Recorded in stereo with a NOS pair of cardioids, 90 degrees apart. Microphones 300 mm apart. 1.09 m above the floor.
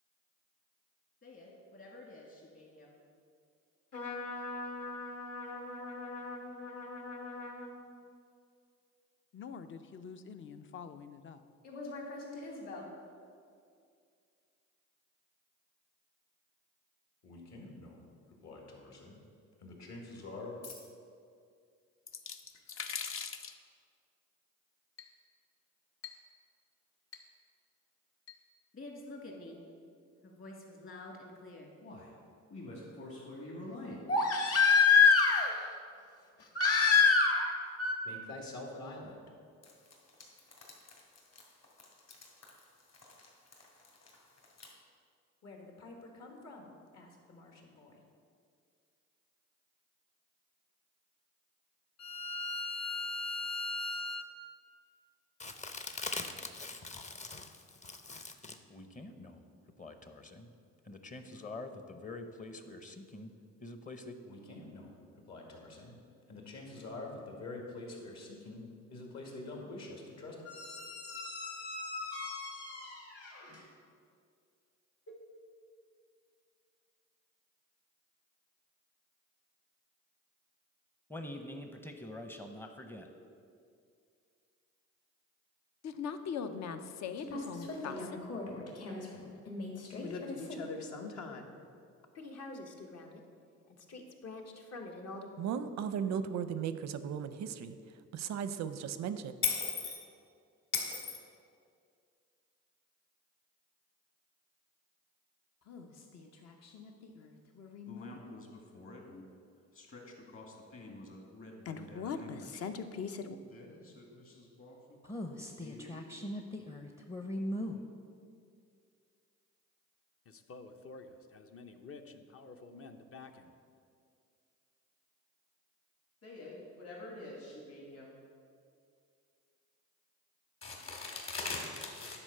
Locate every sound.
1.2 s a woman speaking: 40° left, 1.9 m
3.9 s a trumpet: 55° left, 1.3 m
9.3 s a woman speaking: 45° left, 0.6 m
11.6 s a woman speaking: 55° left, 3 m
17.2 s a man speaking: 65° left, 1.9 m
20.6 s a dropped coin: 60° left, 2 m
22.1 s a splash: 45° left, 0.6 m
25.0 s a clink: 50° left, 1.2 m
28.7 s a woman speaking: 45° left, 2 m
31.8 s a man speaking: 50° left, 1.9 m
34.1 s a baby crying: 50° left, 1.4 m
38.0 s a man speaking: 65° left, 1.9 m
39.6 s frying: 60° left, 2.5 m
45.4 s a woman speaking: 65° left, 1.8 m
52.0 s a violin: 65° left, 0.9 m
55.4 s a crack: 25° left, 0.6 m
58.7 s a man speaking: 25° left, 0.8 m
64.2 s a man speaking: 65° left, 2 m
70.5 s a squeak: 50° left, 3 m
75.1 s a cowbell: 70° left, 1.3 m
81.1 s a man speaking: 5° left, 0.6 m
85.8 s a woman speaking: 65° left, 0.7 m
87.2 s a woman speaking: 55° left, 1.6 m
90.0 s a woman speaking: 65° left, 1.2 m
92.2 s a woman speaking: 60° left, 1.3 m
95.4 s a woman speaking: 60° right, 0.6 m
99.4 s breaking glass: 45° left, 1.7 m
105.6 s a woman speaking: 60° left, 0.9 m
107.9 s a man speaking: 45° left, 2.0 m
111.7 s a woman speaking: 55° left, 0.7 m
113.5 s a man speaking: 50° left, 2.5 m
115.0 s a woman speaking: 15° left, 0.6 m
120.2 s a man speaking: 50° left, 0.8 m
126.2 s a woman speaking: 55° left, 2.5 m
130.6 s a crack: 45° left, 1.7 m